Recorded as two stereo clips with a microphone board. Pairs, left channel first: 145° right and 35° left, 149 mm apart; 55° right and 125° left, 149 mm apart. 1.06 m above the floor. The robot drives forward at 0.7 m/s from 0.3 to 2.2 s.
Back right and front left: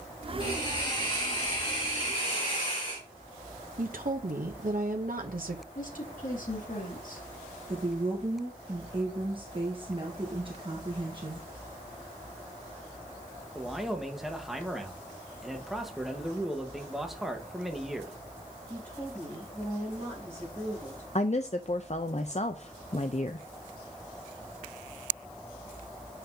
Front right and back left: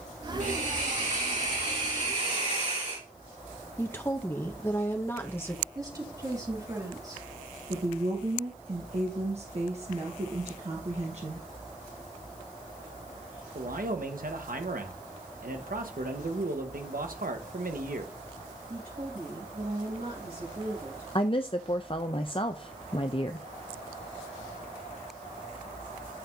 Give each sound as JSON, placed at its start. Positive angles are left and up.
{"t": 0.4, "sound": "a hiss", "azimuth_deg": 155, "distance_m": 3.5}
{"t": 3.8, "sound": "a woman speaking", "azimuth_deg": 20, "distance_m": 0.8}
{"t": 5.8, "sound": "a woman speaking", "azimuth_deg": -170, "distance_m": 2.5}
{"t": 7.7, "sound": "a woman speaking", "azimuth_deg": 85, "distance_m": 1.3}
{"t": 13.6, "sound": "a man speaking", "azimuth_deg": 120, "distance_m": 1.2}
{"t": 18.7, "sound": "a woman speaking", "azimuth_deg": 135, "distance_m": 5.0}
{"t": 21.1, "sound": "a woman speaking", "azimuth_deg": -105, "distance_m": 0.5}